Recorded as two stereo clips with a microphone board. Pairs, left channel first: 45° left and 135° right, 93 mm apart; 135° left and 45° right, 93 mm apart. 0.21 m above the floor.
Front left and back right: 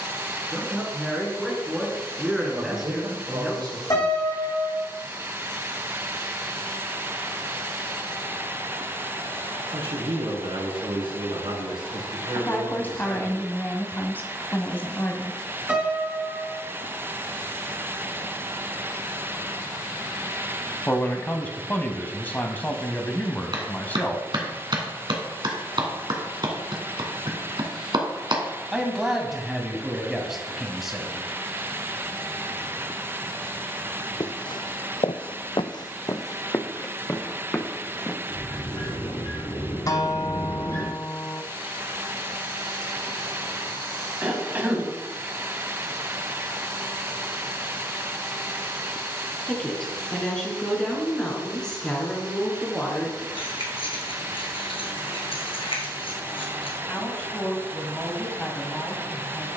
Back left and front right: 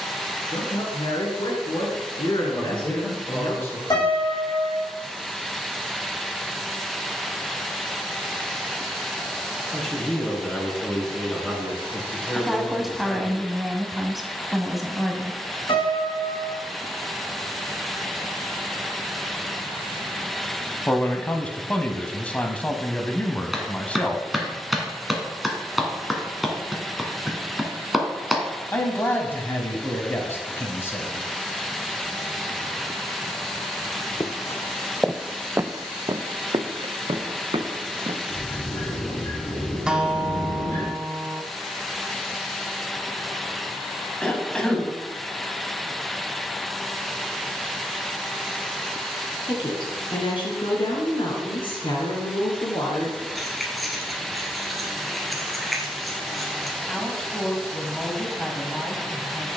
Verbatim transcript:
Harry, quick, what? Hier, dat is het. Ja, dat is goed. Als je hier ook aan het van die hele handen. I got a horsepower engine ran the pumps and it was in order. For when it comes to funny business, I'm something of a humorist myself. I am glad to have you for a guest, the king said. Cricket, and as you go down the mountains, scatter a little of the water. Alex Ford was molded by the life and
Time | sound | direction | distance
0.5 | a man speaking | 140° left | 2.5 m
2.5 | a man speaking | 165° right | 4 m
3.9 | a piano | 95° left | 4 m
9.7 | a man speaking | 145° right | 3.5 m
12.3 | a woman speaking | 40° left | 1.0 m
15.7 | a piano | 150° left | 2.5 m
20.9 | a man speaking | 80° left | 1.0 m
23.5 | a clap | 135° right | 1.7 m
28.7 | a man speaking | 140° left | 1.5 m
34.2 | footsteps | 85° left | 0.7 m
38.3 | a sliding door | 80° left | 4 m
39.9 | a guitar | 30° left | 0.6 m
44.2 | a cough | 165° right | 1.2 m
49.5 | a woman speaking | 125° left | 2.5 m
53.4 | keys jangling | 45° left | 2 m
56.9 | a woman speaking | 70° left | 1.6 m